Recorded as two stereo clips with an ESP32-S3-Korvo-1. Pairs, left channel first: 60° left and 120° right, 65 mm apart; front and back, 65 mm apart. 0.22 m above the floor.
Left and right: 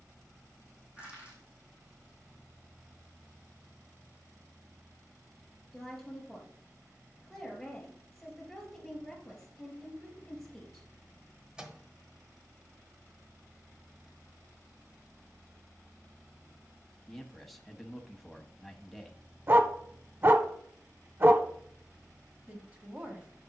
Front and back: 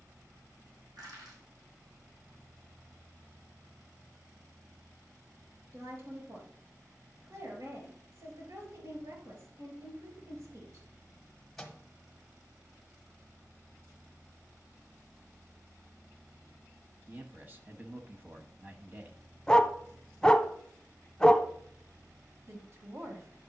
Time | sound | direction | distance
1.0 | crushing | 170° left | 4 m
5.7 | a woman speaking | 150° left | 4 m
11.6 | a microwave | 75° right | 1.1 m
17.1 | a man speaking | 150° left | 1.2 m
19.5 | a dog barking | 75° right | 0.6 m
22.5 | a woman speaking | 175° right | 1.9 m